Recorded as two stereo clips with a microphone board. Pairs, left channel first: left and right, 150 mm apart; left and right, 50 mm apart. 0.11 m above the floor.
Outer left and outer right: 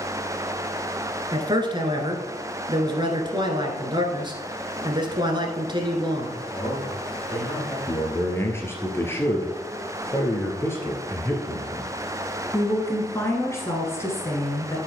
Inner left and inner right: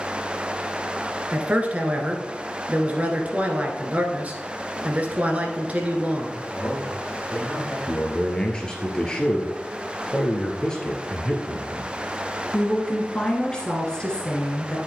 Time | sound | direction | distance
1.3 | a man speaking | 30° right (ahead or behind) | 1.5 m
6.5 | a man speaking | 10° left (ahead or behind) | 4 m
7.9 | a man speaking | 15° left (ahead or behind) | 1.6 m
12.5 | a woman speaking | 20° left (ahead or behind) | 1.6 m